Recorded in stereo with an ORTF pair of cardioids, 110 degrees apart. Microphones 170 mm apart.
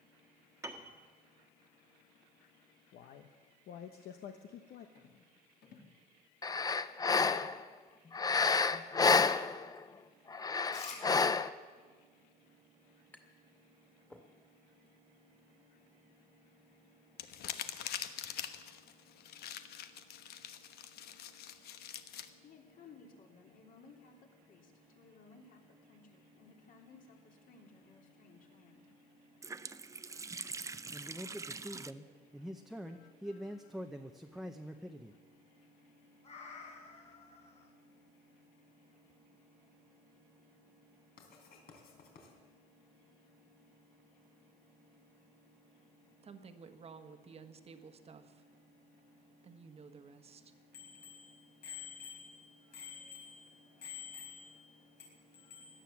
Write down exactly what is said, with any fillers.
Why? Why, it's just like Sticky Flight. When the Witcher pursued them, in his turn, he advanced toward them with surprising rapidity. Something went wrong with the unstable stuff, and you know the rest.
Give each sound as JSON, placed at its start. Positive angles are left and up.
{"t": 0.6, "sound": "a piano", "azimuth_deg": -15, "distance_m": 1.6}
{"t": 2.9, "sound": "a man speaking", "azimuth_deg": 70, "distance_m": 1.0}
{"t": 5.0, "sound": "a rattle", "azimuth_deg": 60, "distance_m": 2.5}
{"t": 6.4, "sound": "breathing", "azimuth_deg": 20, "distance_m": 0.6}
{"t": 10.7, "sound": "chewing", "azimuth_deg": 45, "distance_m": 4.0}
{"t": 13.1, "sound": "tapping", "azimuth_deg": 10, "distance_m": 2.0}
{"t": 17.2, "sound": "crumpling", "azimuth_deg": 70, "distance_m": 1.1}
{"t": 22.4, "sound": "a woman speaking", "azimuth_deg": 55, "distance_m": 3.5}
{"t": 29.4, "sound": "a running tap", "azimuth_deg": -20, "distance_m": 0.5}
{"t": 30.9, "sound": "a man speaking", "azimuth_deg": 0, "distance_m": 0.9}
{"t": 36.2, "sound": "a cat meowing", "azimuth_deg": 40, "distance_m": 3.5}
{"t": 41.2, "sound": "writing", "azimuth_deg": 65, "distance_m": 3.5}
{"t": 46.2, "sound": "a woman speaking", "azimuth_deg": -35, "distance_m": 1.4}
{"t": 50.7, "sound": "a bicycle bell", "azimuth_deg": 65, "distance_m": 6.0}